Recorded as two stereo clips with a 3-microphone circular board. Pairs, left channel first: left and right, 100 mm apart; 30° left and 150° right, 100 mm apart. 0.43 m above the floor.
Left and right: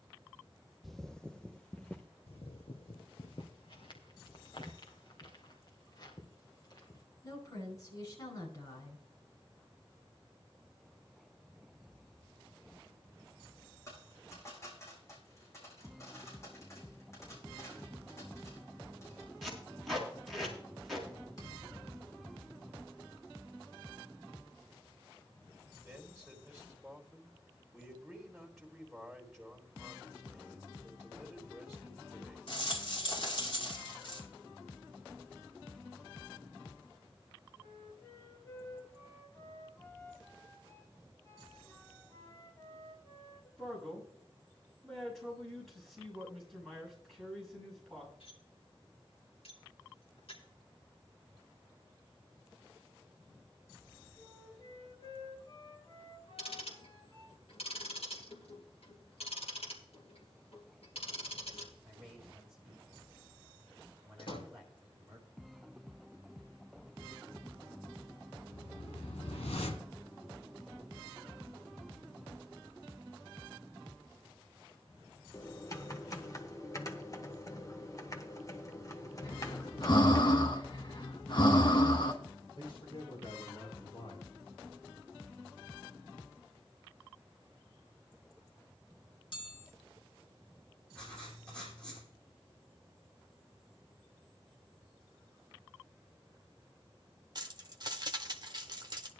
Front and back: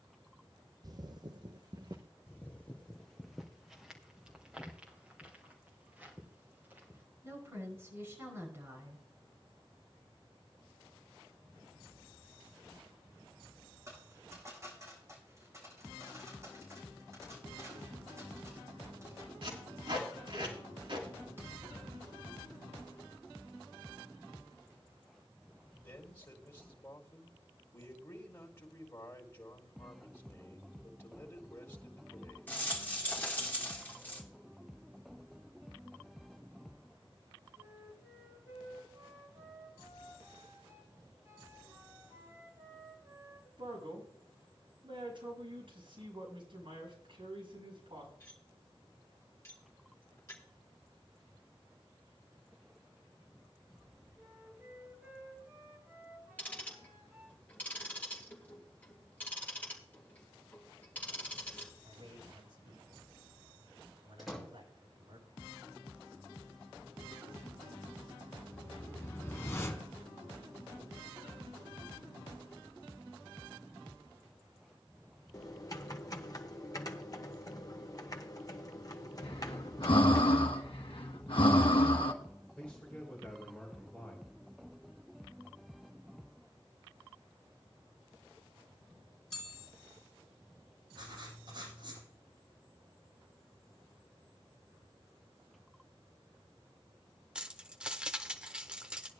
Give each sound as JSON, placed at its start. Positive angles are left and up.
{"t": 0.8, "sound": "footsteps", "azimuth_deg": 180, "distance_m": 0.6}
{"t": 2.3, "sound": "footsteps", "azimuth_deg": 95, "distance_m": 1.2}
{"t": 7.2, "sound": "a woman speaking", "azimuth_deg": 145, "distance_m": 5.5}
{"t": 13.9, "sound": "a dropped coin", "azimuth_deg": 150, "distance_m": 5.5}
{"t": 19.4, "sound": "tape being pulled", "azimuth_deg": 180, "distance_m": 3.5}
{"t": 21.4, "sound": "a thud", "azimuth_deg": 140, "distance_m": 7.0}
{"t": 25.8, "sound": "a man speaking", "azimuth_deg": -10, "distance_m": 1.7}
{"t": 32.5, "sound": "a rattle", "azimuth_deg": 100, "distance_m": 2.5}
{"t": 37.6, "sound": "a flute", "azimuth_deg": 150, "distance_m": 5.5}
{"t": 43.6, "sound": "a man speaking", "azimuth_deg": 180, "distance_m": 6.5}
{"t": 48.2, "sound": "cutlery clinking", "azimuth_deg": 95, "distance_m": 3.0}
{"t": 54.2, "sound": "a flute", "azimuth_deg": 140, "distance_m": 7.5}
{"t": 56.4, "sound": "ticking", "azimuth_deg": 105, "distance_m": 2.5}
{"t": 61.8, "sound": "a man speaking", "azimuth_deg": -175, "distance_m": 4.5}
{"t": 64.2, "sound": "a door slam", "azimuth_deg": 120, "distance_m": 6.0}
{"t": 68.5, "sound": "a whoosh", "azimuth_deg": 95, "distance_m": 1.2}
{"t": 75.3, "sound": "typing on a keyboard", "azimuth_deg": 55, "distance_m": 1.0}
{"t": 79.2, "sound": "breathing", "azimuth_deg": 55, "distance_m": 1.3}
{"t": 82.6, "sound": "a man speaking", "azimuth_deg": 105, "distance_m": 2.5}
{"t": 89.3, "sound": "a chime", "azimuth_deg": 115, "distance_m": 4.0}
{"t": 91.0, "sound": "writing", "azimuth_deg": 170, "distance_m": 7.0}
{"t": 97.3, "sound": "keys jangling", "azimuth_deg": -75, "distance_m": 0.9}